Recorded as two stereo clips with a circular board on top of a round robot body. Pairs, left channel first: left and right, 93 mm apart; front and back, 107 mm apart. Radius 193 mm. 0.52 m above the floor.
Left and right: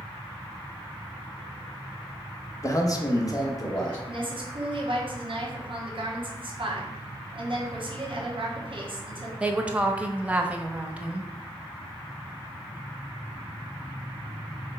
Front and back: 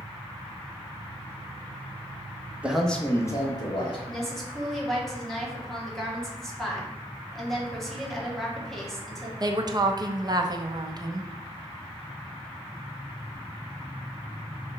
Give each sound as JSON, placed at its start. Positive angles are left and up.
{"t": 2.6, "sound": "a man speaking", "azimuth_deg": 110, "distance_m": 1.0}
{"t": 4.1, "sound": "a woman speaking", "azimuth_deg": -85, "distance_m": 1.4}
{"t": 9.4, "sound": "a woman speaking", "azimuth_deg": -160, "distance_m": 0.8}